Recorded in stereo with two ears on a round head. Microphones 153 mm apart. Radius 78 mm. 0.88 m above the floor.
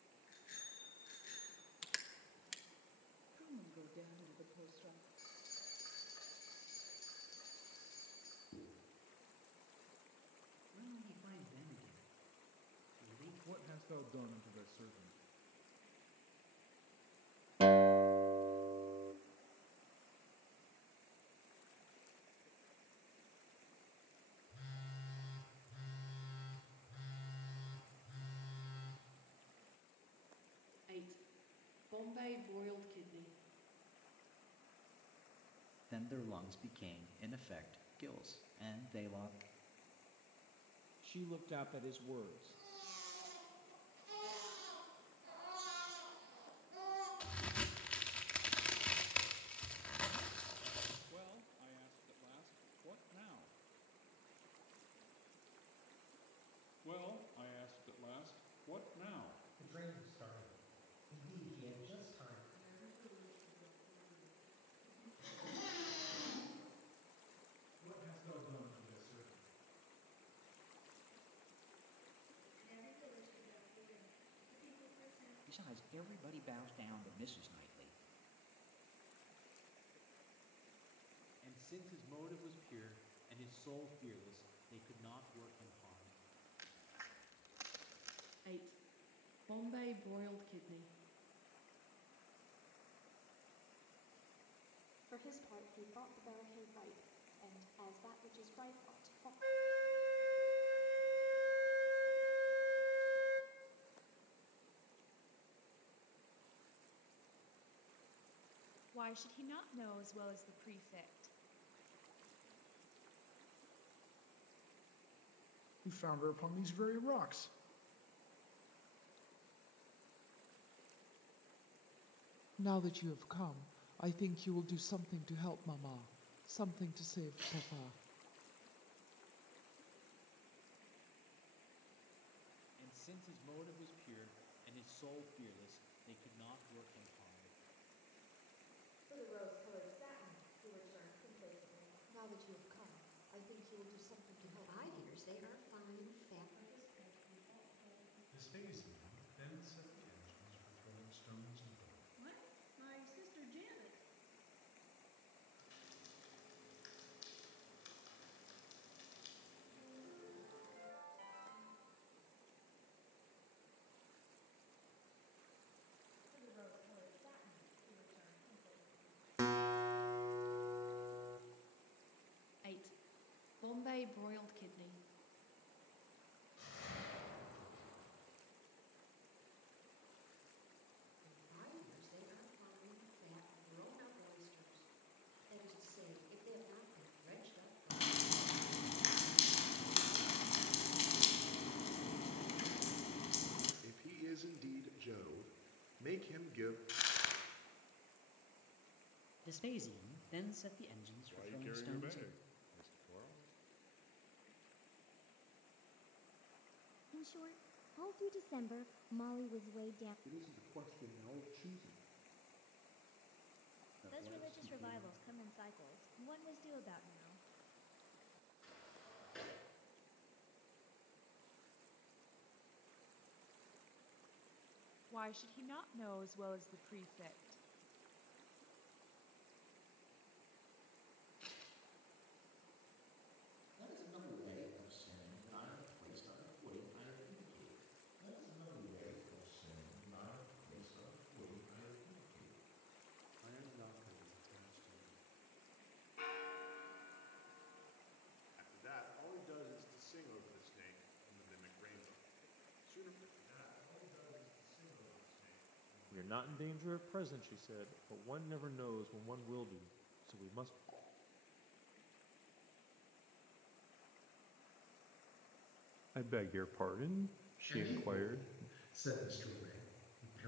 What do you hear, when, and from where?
0.3 s a bicycle bell: 50° left (ahead or behind), 10 m; by 1.7 s 45° left (ahead or behind), 10 m
1.8 s crushing: centre (ahead or behind), 1.5 m
3.4 s a woman speaking: 60° right (ahead or behind), 1.9 m
5.2 s keys jangling: 20° left (ahead or behind), 6 m
8.5 s a zipper: 80° left, 7 m
10.7 s a man speaking: 55° right (ahead or behind), 1.9 m
13.4 s a man speaking: 55° right (ahead or behind), 1.0 m
17.6 s a guitar: 35° right (ahead or behind), 0.8 m
24.5 s a phone buzzing: 70° left (ahead or behind), 6 m
30.9 s a woman speaking: 55° right (ahead or behind), 2 m
35.9 s a man speaking: 5° right (ahead or behind), 1.3 m
39.4 s a finger snap: 20° left (ahead or behind), 1.7 m
41.0 s a woman speaking: 35° right (ahead or behind), 0.8 m
42.5 s a baby crying: 70° right (ahead or behind), 6 m
47.2 s a crack: 10° left (ahead or behind), 1.9 m
51.1 s a man speaking: 40° right (ahead or behind), 1.5 m
56.8 s a man speaking: 35° left (ahead or behind), 1.9 m
59.6 s a man speaking: 10° right (ahead or behind), 4.5 m
62.5 s a woman speaking: 10° left (ahead or behind), 7.5 m
65.2 s a scream: 85° left, 8 m
67.8 s a man speaking: 45° left (ahead or behind), 9 m
72.6 s a woman speaking: 55° left (ahead or behind), 8.5 m
75.5 s a man speaking: 35° right (ahead or behind), 1.6 m
81.4 s a man speaking: 5° left (ahead or behind), 1.8 m
86.6 s a crack: 15° right (ahead or behind), 1.7 m
88.5 s a woman speaking: 75° right (ahead or behind), 1.2 m
95.1 s a woman speaking: 20° left (ahead or behind), 2.5 m
99.4 s a flute: 85° right, 1.9 m
108.9 s a woman speaking: 45° left (ahead or behind), 1.0 m
115.8 s a man speaking: 50° left (ahead or behind), 0.9 m
122.6 s a woman speaking: 25° left (ahead or behind), 0.6 m
127.4 s scissors: 5° right (ahead or behind), 8.5 m
132.8 s a man speaking: 40° left (ahead or behind), 1.6 m
139.1 s a woman speaking: 20° left (ahead or behind), 4 m
142.1 s a woman speaking: 25° right (ahead or behind), 3 m
144.4 s a woman speaking: 75° left (ahead or behind), 3 m
146.6 s a woman speaking: 45° right (ahead or behind), 6 m
148.3 s a man speaking: 80° left, 4.5 m
152.2 s a woman speaking: 70° right (ahead or behind), 2.5 m
155.6 s dripping: 70° left (ahead or behind), 2.5 m
159.8 s a ringtone: 50° right (ahead or behind), 6 m
166.3 s a woman speaking: 5° right (ahead or behind), 5 m
169.4 s a guitar: 20° right (ahead or behind), 1.2 m
172.6 s a woman speaking: 60° left (ahead or behind), 1.5 m
176.6 s a whoosh: 80° left, 5.5 m
181.2 s a woman speaking: 70° right (ahead or behind), 4 m
187.9 s dripping: 40° left (ahead or behind), 1.3 m
193.8 s a man speaking: 75° right (ahead or behind), 2.0 m
196.9 s crumpling: 75° left (ahead or behind), 3 m
199.4 s a man speaking: 40° left (ahead or behind), 1.2 m
201.3 s a man speaking: 50° left (ahead or behind), 1.0 m
207.1 s a woman speaking: 25° left (ahead or behind), 0.5 m
210.2 s a man speaking: 35° right (ahead or behind), 1.9 m
214.1 s a woman speaking: 40° left (ahead or behind), 0.9 m
218.6 s a sliding door: 5° left (ahead or behind), 7.5 m
225.1 s a woman speaking: 5° left (ahead or behind), 0.6 m
231.4 s scissors: 5° left (ahead or behind), 4.5 m
233.8 s a man speaking: 35° right (ahead or behind), 6.5 m
238.2 s a man speaking: 50° left (ahead or behind), 8 m
243.4 s a man speaking: 50° right (ahead or behind), 2.5 m
246.2 s a bell: 55° left (ahead or behind), 2 m
248.6 s a man speaking: 65° left (ahead or behind), 3 m
253.2 s a man speaking: 65° left (ahead or behind), 8.5 m
256.1 s a man speaking: 25° right (ahead or behind), 0.7 m
260.9 s a pop: 45° left (ahead or behind), 4 m
266.1 s a man speaking: 15° right (ahead or behind), 0.8 m
267.7 s a man speaking: 75° left (ahead or behind), 8.5 m